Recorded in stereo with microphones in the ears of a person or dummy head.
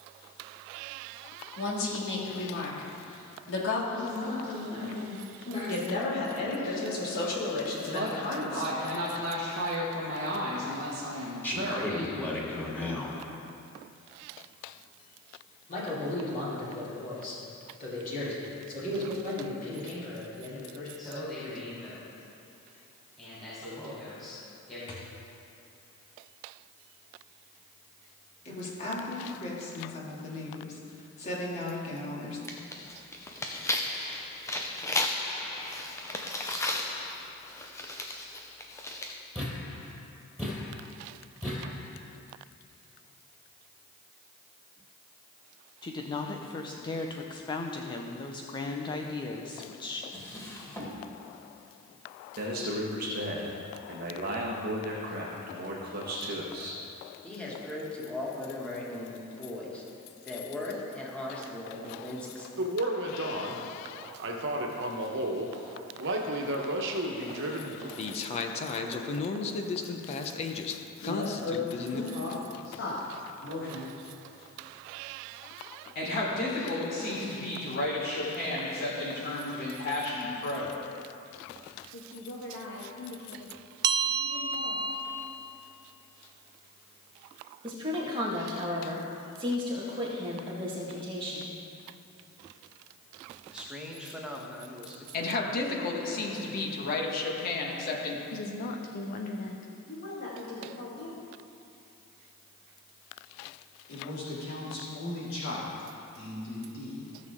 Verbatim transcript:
Once he made the remark, the goblin... He has never had any business or social relations with anyone. I cannot flash fire from my eyes unless I am sure. Letting go now. Michael believed Lana to what it was, though they jeered him, so he was with Wendy when Peter came for her at the end of the verse. So they agreed, though. And as the world goes, if... It was after the Cripps and some of the neighbors setting out a gown or something. She did not at first dare to expound to him those grand ideas which... Dennis the River's dead, and they lie on board their craft, moored close to us. He has proved to all other marine boys that worth and honesty wins. The war went on. I thought it on the whole likely that Russia would be driven... These high tides of enormously distant past ages constitute this in the... Stop. And how difficult it seems to be to write of Chopin except in terms of impassioned prose. His prudent conduct, however, seems to acquit him of this imputation. A strange phenomenon was... And how difficult it seems to be to write of Chopin except in... It is not to be wondered at. What that would do to help you? It was the Count's only child, and indeed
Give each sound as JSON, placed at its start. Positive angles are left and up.
{"t": 1.6, "sound": "a woman speaking", "side_deg": 80, "distance_m": 2.5}
{"t": 3.9, "sound": "a woman speaking", "side_deg": 35, "distance_m": 2.5}
{"t": 5.7, "sound": "a woman speaking", "side_deg": 55, "distance_m": 3.5}
{"t": 7.9, "sound": "a woman speaking", "side_deg": -55, "distance_m": 1.6}
{"t": 11.4, "sound": "a man speaking", "side_deg": 10, "distance_m": 3.0}
{"t": 15.7, "sound": "a man speaking", "side_deg": 50, "distance_m": 4.0}
{"t": 21.0, "sound": "a man speaking", "side_deg": 10, "distance_m": 4.0}
{"t": 24.9, "sound": "a thud", "side_deg": 20, "distance_m": 0.7}
{"t": 28.4, "sound": "a woman speaking", "side_deg": 40, "distance_m": 3.0}
{"t": 32.5, "sound": "tearing paper", "side_deg": 15, "distance_m": 0.8}
{"t": 39.4, "sound": "a thud", "side_deg": 5, "distance_m": 3.0}
{"t": 45.8, "sound": "a woman speaking", "side_deg": 20, "distance_m": 0.9}
{"t": 50.1, "sound": "a drawer", "side_deg": 15, "distance_m": 2.0}
{"t": 52.4, "sound": "a man speaking", "side_deg": -50, "distance_m": 1.6}
{"t": 57.2, "sound": "a man speaking", "side_deg": 5, "distance_m": 2.5}
{"t": 62.6, "sound": "a man speaking", "side_deg": -75, "distance_m": 1.3}
{"t": 68.0, "sound": "a man speaking", "side_deg": 40, "distance_m": 0.9}
{"t": 71.0, "sound": "a man speaking", "side_deg": 60, "distance_m": 2.0}
{"t": 76.0, "sound": "a woman speaking", "side_deg": 55, "distance_m": 4.0}
{"t": 81.9, "sound": "a woman speaking", "side_deg": 65, "distance_m": 1.4}
{"t": 83.8, "sound": "a bell", "side_deg": -25, "distance_m": 0.5}
{"t": 87.6, "sound": "a woman speaking", "side_deg": -25, "distance_m": 1.9}
{"t": 93.5, "sound": "a man speaking", "side_deg": -5, "distance_m": 1.2}
{"t": 95.1, "sound": "a woman speaking", "side_deg": 55, "distance_m": 1.9}
{"t": 98.3, "sound": "a woman speaking", "side_deg": 50, "distance_m": 1.1}
{"t": 99.9, "sound": "a woman speaking", "side_deg": 50, "distance_m": 4.0}
{"t": 103.9, "sound": "a man speaking", "side_deg": 65, "distance_m": 3.0}